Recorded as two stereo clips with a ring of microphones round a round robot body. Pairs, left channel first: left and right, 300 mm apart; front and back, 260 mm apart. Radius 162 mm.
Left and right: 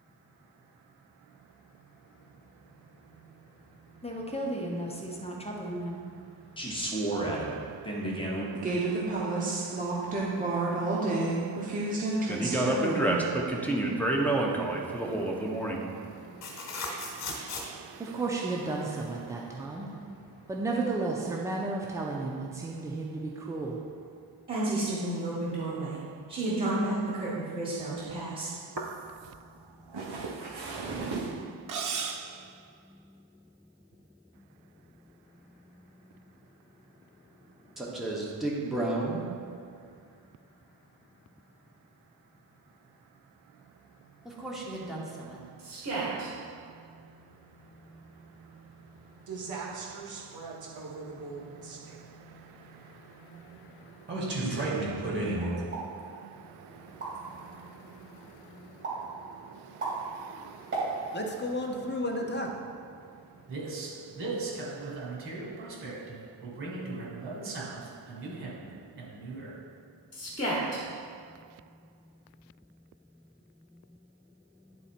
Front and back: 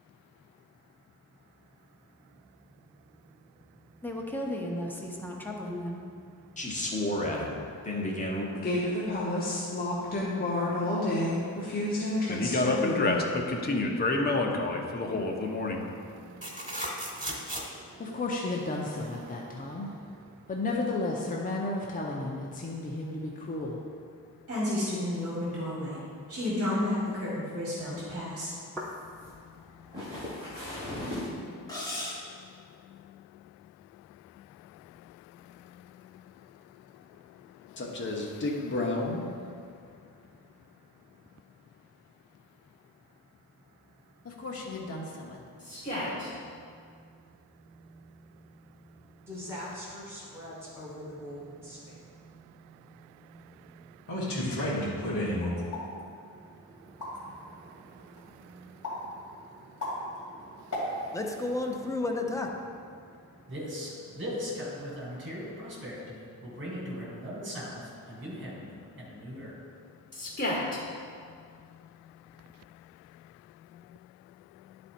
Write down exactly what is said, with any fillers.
They will kill thee and thou cease not troubling them. She swore at her, then began. Gate of the palace, locked and barred all day, refused entrance. Then he got up and dressed, but continued very melancholy for the whole of the morning. Of course she had done so at that time, but nevertheless her manner of telling him had seemed to him to be cruel. As he stood in the open doorway, she had drawn back the curtain for Isabel to pass. Such as Dick Brown. Of course she had done so. Scat. Disaster spreads over the Golden State. I was too frightened to put any more. Let's go on through and attack. This, this, coupled with our material prosperity, will bring into her beloved South a new heaven and a new earth. Scat.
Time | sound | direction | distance
4.0 | a woman speaking | 70° left | 0.9 m
6.6 | a man speaking | 30° left | 1.3 m
8.6 | a woman speaking | 40° right | 1.0 m
12.3 | a man speaking | 10° left | 0.8 m
16.4 | tearing paper | 120° left | 1.4 m
18.0 | a woman speaking | 20° right | 0.7 m
24.5 | a woman speaking | 145° right | 1.9 m
28.8 | footsteps | 95° right | 0.6 m
31.7 | cutlery clinking | 75° right | 0.9 m
37.8 | a man speaking | straight ahead | 1.1 m
44.2 | a woman speaking | straight ahead | 1.1 m
45.6 | a woman speaking | 60° right | 1.8 m
49.3 | a woman speaking | 100° right | 1.6 m
54.1 | a man speaking | 40° right | 2.5 m
55.7 | a pop | 40° right | 2.5 m
61.1 | a man speaking | 70° left | 0.8 m
63.5 | a man speaking | 135° right | 2 m
70.1 | a woman speaking | 30° left | 1.4 m